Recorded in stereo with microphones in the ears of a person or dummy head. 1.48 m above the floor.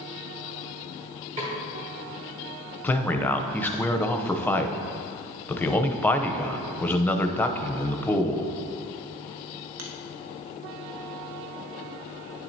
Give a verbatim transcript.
Clamoring out, he squared off for fight, but the only fight he got was another ducking in the pool.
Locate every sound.
1.4 s a snare drum: 30° right (ahead or behind), 1.6 m
2.8 s a man speaking: 10° left (ahead or behind), 0.6 m
9.8 s a finger snap: 80° right, 1.1 m